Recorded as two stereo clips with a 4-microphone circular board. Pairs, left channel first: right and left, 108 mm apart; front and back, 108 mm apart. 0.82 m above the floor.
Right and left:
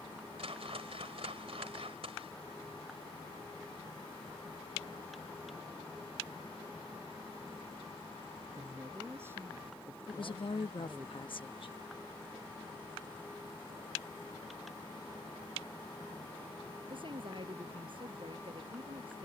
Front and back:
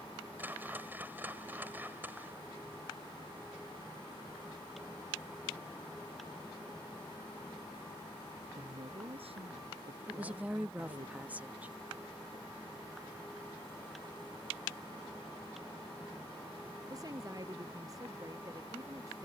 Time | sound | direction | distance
0.4 | a whoosh | 110° left | ?
8.6 | a man speaking | 155° left | ?
10.1 | a woman speaking | 105° right | ?
16.9 | a woman speaking | 125° left | ?